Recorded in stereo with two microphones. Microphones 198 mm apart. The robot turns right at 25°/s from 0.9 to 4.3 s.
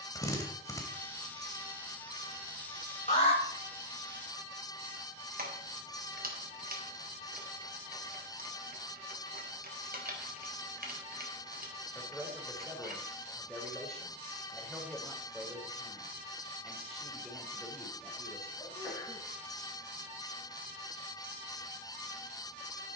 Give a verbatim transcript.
The threat of the severance of their relation had held him up for a little time, and she began to believe that he was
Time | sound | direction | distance
0.1 | a drill | 15° left (ahead or behind) | 2.5 m
3.1 | an alarm | 35° left (ahead or behind) | 6 m
5.4 | keys jangling | 45° right (ahead or behind) | 3 m
11.9 | a man speaking | centre (ahead or behind) | 4 m
18.6 | a sneeze | 10° left (ahead or behind) | 7.5 m